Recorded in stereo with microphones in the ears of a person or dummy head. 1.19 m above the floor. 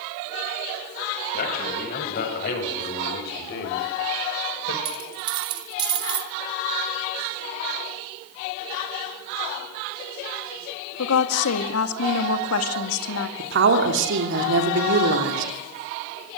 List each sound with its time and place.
1.3 s a man speaking: 50° left (ahead or behind), 8.5 m; by 4.8 s 65° left (ahead or behind), 6.5 m
4.8 s a dropped coin: 25° right (ahead or behind), 1.1 m
11.0 s a woman speaking: 85° left, 1.9 m
13.4 s a woman speaking: 60° right (ahead or behind), 2.5 m